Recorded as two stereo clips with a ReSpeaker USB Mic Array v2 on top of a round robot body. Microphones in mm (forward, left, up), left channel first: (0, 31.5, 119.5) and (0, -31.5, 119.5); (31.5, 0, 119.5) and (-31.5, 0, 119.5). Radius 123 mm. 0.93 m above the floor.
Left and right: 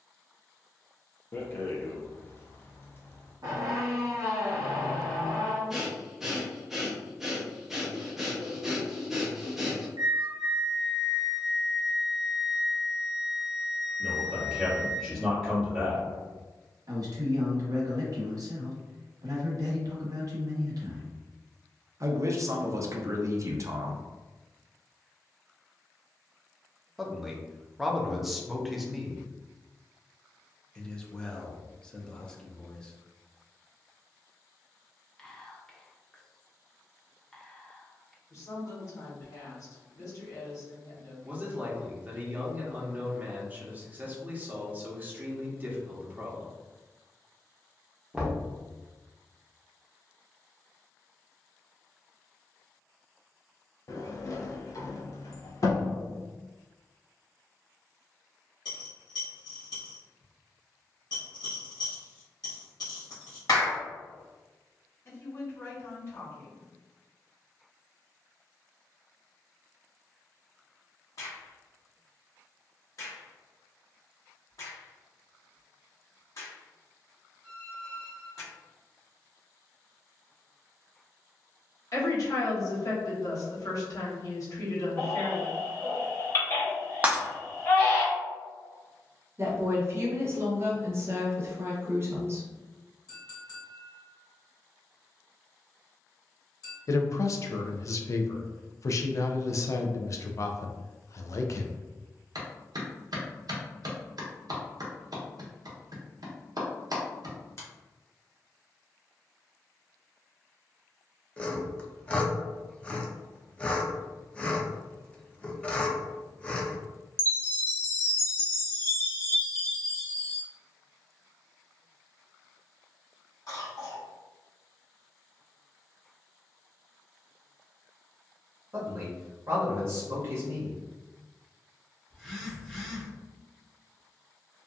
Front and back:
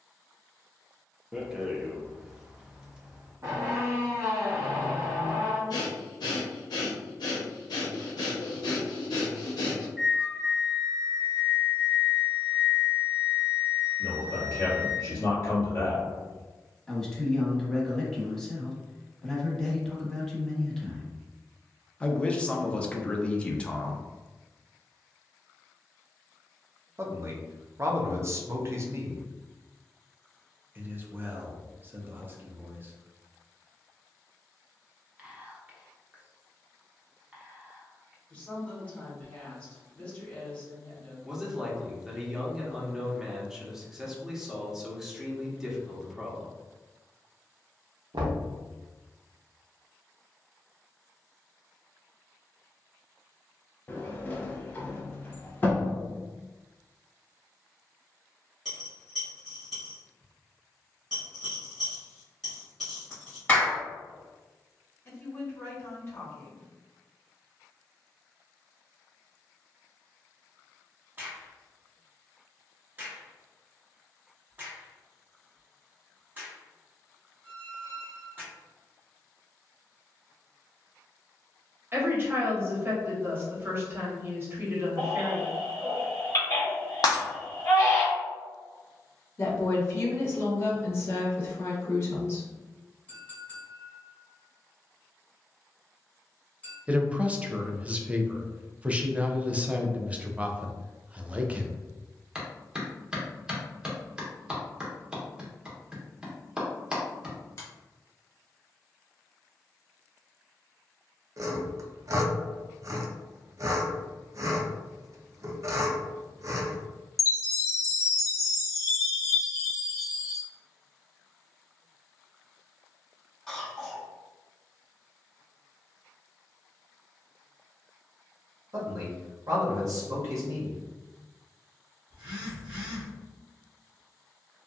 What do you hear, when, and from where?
1.3 s a rattle: 110° left, 0.7 m
3.4 s a squeak: 130° right, 0.5 m
5.7 s breathing: 5° right, 0.6 m
10.0 s a flute: 100° right, 0.7 m
14.0 s a man speaking: straight ahead, 1.1 m
16.9 s a man speaking: 80° right, 1.0 m
22.0 s a man speaking: 70° right, 0.6 m
27.0 s a man speaking: 175° right, 0.7 m
30.8 s a man speaking: 155° left, 0.7 m
35.2 s whispering: 160° left, 0.9 m
38.3 s a woman speaking: 65° left, 1.6 m
41.2 s a man speaking: 105° right, 0.9 m
48.1 s knocking: 170° right, 0.6 m
53.9 s a sliding door: 60° left, 0.6 m
58.6 s a dropped coin: 85° left, 0.8 m
63.5 s a clap: 65° left, 1.6 m
65.0 s a woman speaking: 45° left, 1.2 m
71.2 s a crack: 120° left, 1.1 m
77.4 s a squeak: 90° left, 1.7 m
81.9 s a woman speaking: 125° left, 1.0 m
85.0 s a baby crying: 40° left, 1.0 m
87.0 s breaking glass: 25° right, 0.6 m
89.4 s a woman speaking: 45° right, 0.9 m
93.1 s a clink: 70° left, 1.7 m
96.9 s a man speaking: 115° left, 0.5 m
102.3 s a clap: 105° right, 0.8 m
107.6 s a finger snap: 45° left, 1.1 m
111.4 s sawing: 160° left, 0.6 m
117.2 s a chime: 35° left, 0.9 m
123.5 s a cough: 80° left, 1.6 m
128.7 s a man speaking: 140° right, 0.8 m
132.1 s a phone buzzing: 160° left, 0.9 m